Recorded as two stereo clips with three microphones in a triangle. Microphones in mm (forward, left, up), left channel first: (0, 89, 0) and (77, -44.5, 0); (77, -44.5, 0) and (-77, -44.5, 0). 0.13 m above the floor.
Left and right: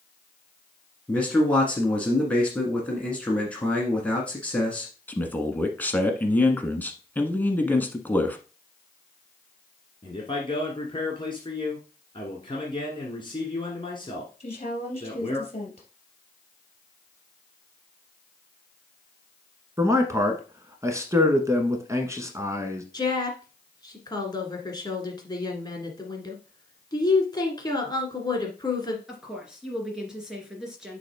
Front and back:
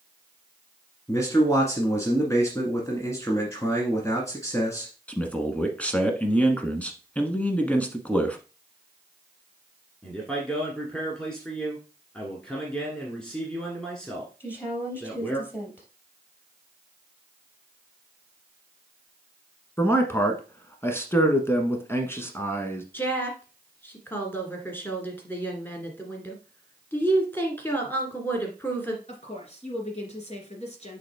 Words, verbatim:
Mister Watson was in the basement with an instrument, trying without success. Smith Oldwick sat in the entrance and leaned against the cliff. And if I go and prepare a place for you, I will come again and receive you unto myself. She challenged his descent. For my part, I stared at them with anxious eyes. Jack, she called over her shoulder to the young man at the window, do you think your uncle would approve of... Of course, you will begin to say for this gentleman.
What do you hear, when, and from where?
1.1 s a man speaking: 45° left, 1.4 m
5.1 s a man speaking: 65° left, 1.0 m
10.0 s a man speaking: 80° left, 1.4 m
14.4 s a woman speaking: 75° left, 2.5 m
19.8 s a man speaking: 40° right, 1.1 m
22.9 s a woman speaking: 70° left, 1.8 m
29.1 s a woman speaking: 25° left, 2.5 m